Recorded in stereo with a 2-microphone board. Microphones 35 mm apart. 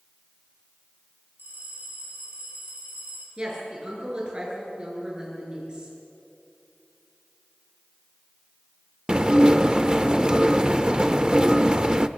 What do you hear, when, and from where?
1.4 s a bell: 75° right (ahead or behind), 4 m
3.4 s a woman speaking: 25° right (ahead or behind), 7 m
9.1 s dishes clattering: 25° right (ahead or behind), 0.6 m